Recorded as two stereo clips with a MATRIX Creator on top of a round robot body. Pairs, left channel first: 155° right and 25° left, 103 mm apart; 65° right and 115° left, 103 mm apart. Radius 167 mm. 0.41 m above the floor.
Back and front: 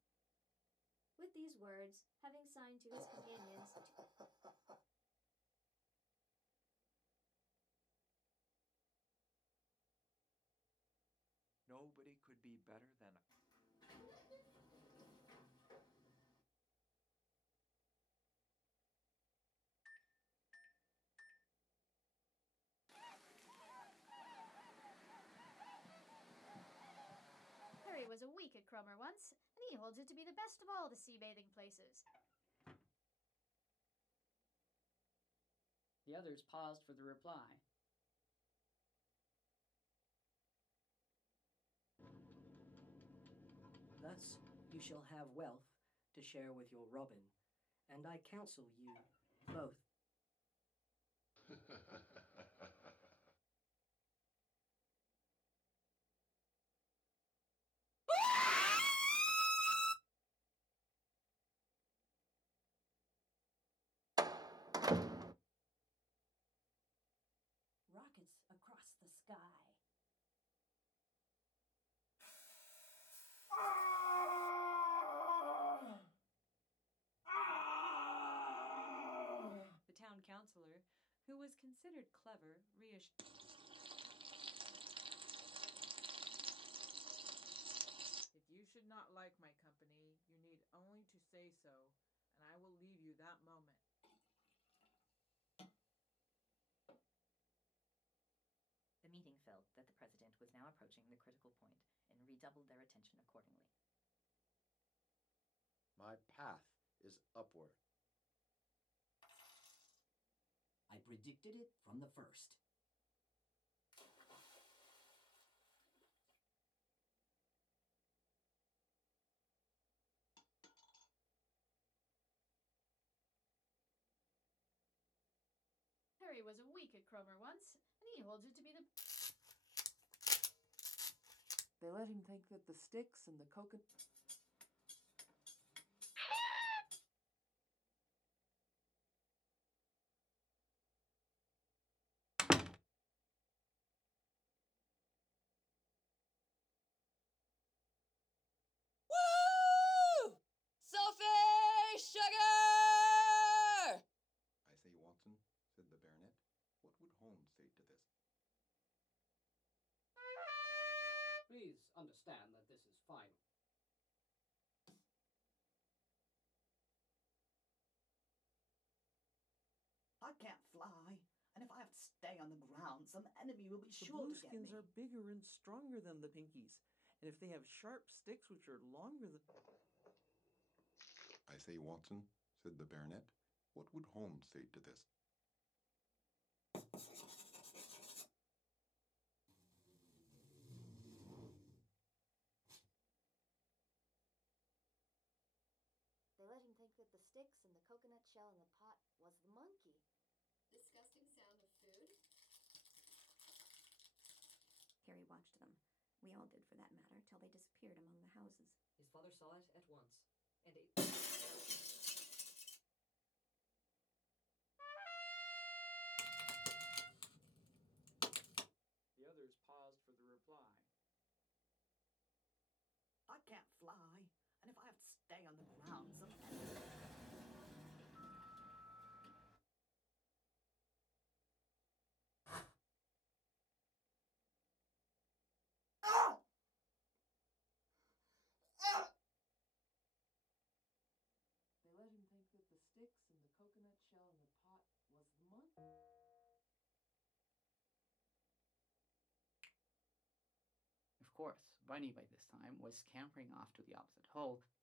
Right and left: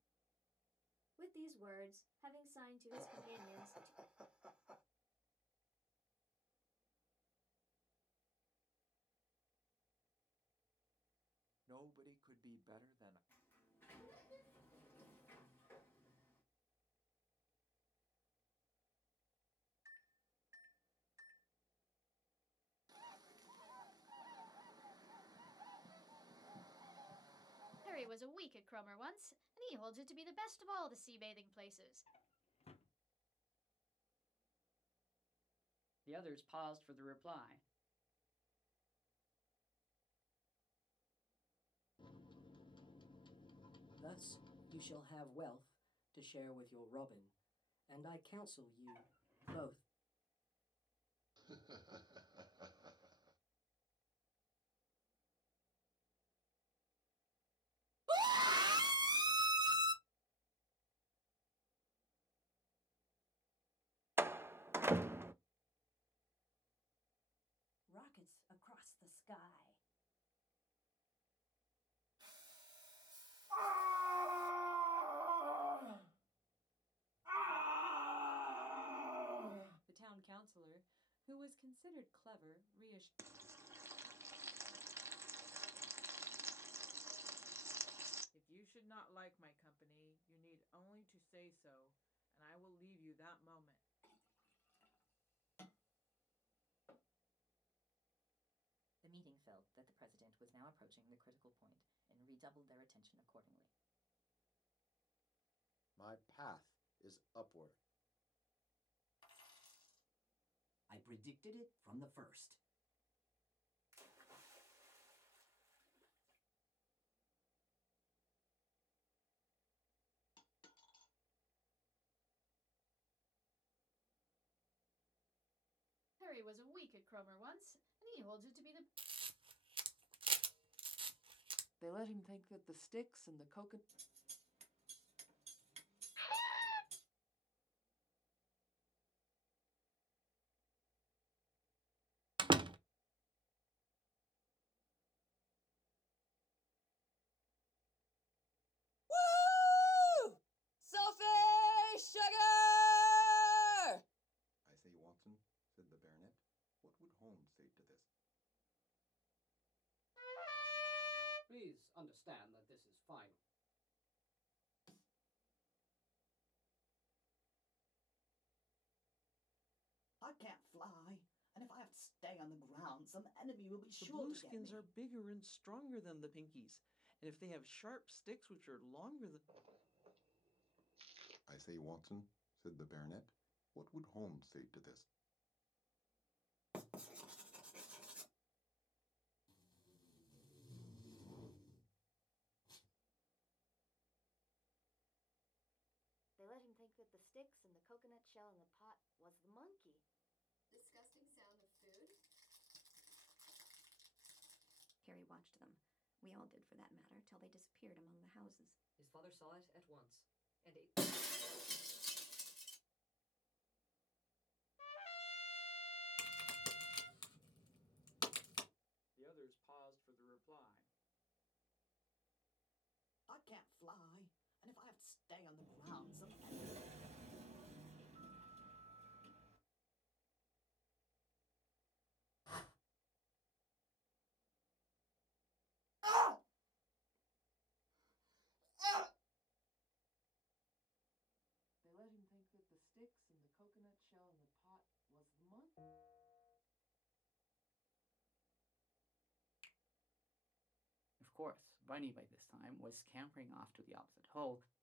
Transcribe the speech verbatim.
With these words, having signed to his companions to Nobody could be better than a... Harry was a week at Cromer once, and he holds it to be the best of all the sea-bathing places. The others paused for the reply. Thus you shall have wealth to share with your Robin, and I counsel you both. Rockets across the sky. The town councillor, who was considered clever, reassured. If you should not like my company, you need only to say so, and I will leave you that moment. The meeting felt that the president was now approaching the critical point and redoubled their attention accordingly. My path is upward. I predicted it from the first. Harry was a week at Cromer once, and he holds it to be the... They let him think that the sticks and the coconut... Woo! Sophie Sugar! I say, Watson, said the baronet, what would Holmes say to this? Please understand that this is final. I can't fly, and if I have to stay on the ground, some enemy will be sure to get me. The Blueskins are bigger and stronger than the Pinkies, and if they have sharp sticks which are longer than... I say, Watson, said the baronet, what would Holmes say to this? They let him think that the sticks and the coconut shell in the pot was the monkey. Disgusting sound of food? Harry watched them. We all did, for that matter, till they disappeared among the houses. His father saw it at once, and ate... The others paused for the reply. I can't fly, and if I have to stay on the ground, some enemy... They let him think that the sticks and the coconut shell in the pot was the monkey. Of course, Bunny by this time was scampering off to the opposite hole,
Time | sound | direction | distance
1.2 | a woman speaking | 70° left | 1.3 m
2.9 | laughter | 35° left | 1.1 m
11.7 | a man speaking | 100° left | 0.9 m
13.3 | a sliding door | 130° right | 2 m
19.9 | a microwave | 120° left | 0.9 m
22.9 | a bird | 115° left | 0.8 m
27.9 | a woman speaking | 170° right | 0.8 m
32.1 | a drawer | 75° right | 0.6 m
36.1 | a man speaking | 170° right | 1.4 m
42.0 | a microwave | 90° right | 0.8 m
44.0 | a man speaking | 80° right | 1.3 m
48.9 | a drawer | straight behind | 2 m
51.4 | laughter | 135° left | 0.9 m
58.1 | a scream | 125° left | 1.2 m
64.2 | a door slam | 55° left | 0.5 m
67.9 | a woman speaking | 10° right | 1.3 m
72.2 | breathing | 145° left | 1.7 m
73.5 | a scream | 175° left | 2.5 m
79.9 | a woman speaking | 105° left | 1.2 m
83.2 | frying | 50° left | 0.7 m
88.3 | a woman speaking | 125° right | 0.9 m
94.0 | a clink | 135° right | 1.4 m
99.0 | a man speaking | 130° left | 1.3 m
106.0 | a man speaking | 85° right | 0.8 m
109.2 | a dropped coin | 115° right | 2.5 m
110.9 | a man speaking | straight behind | 3 m
113.9 | a splash | 170° left | 2.5 m
120.4 | a dropped coin | 110° right | 2 m
126.2 | a woman speaking | 150° left | 1.6 m
129.0 | a camera shutter | 150° left | 0.7 m
131.8 | a woman speaking | 10° left | 1.0 m
133.9 | scissors | 120° left | 1.4 m
136.2 | a scream | 70° right | 1.2 m
142.4 | a door slam | 105° left | 0.6 m
149.1 | a shout | 65° right | 0.8 m
154.7 | a man speaking | 125° left | 1.2 m
160.2 | a trumpet | 35° right | 2 m
161.5 | a man speaking | 160° left | 1.9 m
164.9 | a snare drum | 115° right | 2.5 m
170.2 | a man speaking | 90° right | 1.3 m
174.0 | a woman speaking | straight ahead | 0.8 m
179.5 | a splash | 140° left | 0.8 m
181.5 | a man speaking | 60° right | 0.9 m
186.7 | writing | 170° right | 1.7 m
189.5 | tape being pulled | 30° right | 2 m
196.4 | a woman speaking | 5° left | 1.3 m
200.7 | crumpling | 170° left | 2.5 m
205.0 | a woman speaking | 40° left | 0.9 m
209.0 | a man speaking | 170° right | 2.5 m
211.0 | breaking glass | 155° right | 2 m
214.8 | a trumpet | 85° right | 0.6 m
216.2 | a crack | 115° right | 2.5 m
219.2 | a man speaking | 20° right | 1.4 m
223.3 | a man speaking | 50° right | 1.5 m
225.6 | a sliding door | 110° left | 0.9 m
232.5 | a whoosh | 100° right | 2 m
236.0 | a shout | 75° left | 1.6 m
241.8 | a woman speaking | 175° right | 2.5 m
245.8 | a bell | 70° right | 0.8 m
249.6 | a finger snap | 50° right | 1.5 m
251.2 | a man speaking | 80° left | 1.2 m